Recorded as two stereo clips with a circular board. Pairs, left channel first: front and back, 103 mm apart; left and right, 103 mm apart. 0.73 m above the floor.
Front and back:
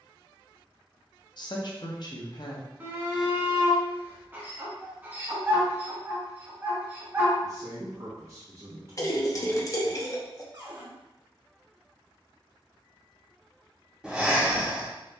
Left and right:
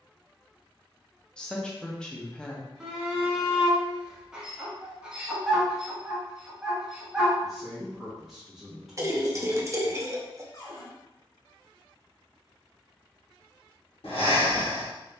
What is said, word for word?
Such virtue had the same purpose as in the total song.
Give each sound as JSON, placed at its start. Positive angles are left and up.
{"t": 1.4, "sound": "a woman speaking", "azimuth_deg": 10, "distance_m": 0.7}
{"t": 2.8, "sound": "a shout", "azimuth_deg": -160, "distance_m": 1.0}
{"t": 7.4, "sound": "a man speaking", "azimuth_deg": 180, "distance_m": 1.0}
{"t": 9.0, "sound": "a splash", "azimuth_deg": -40, "distance_m": 0.5}
{"t": 10.5, "sound": "a cupboard door", "azimuth_deg": 135, "distance_m": 1.9}
{"t": 14.0, "sound": "breathing", "azimuth_deg": 100, "distance_m": 1.1}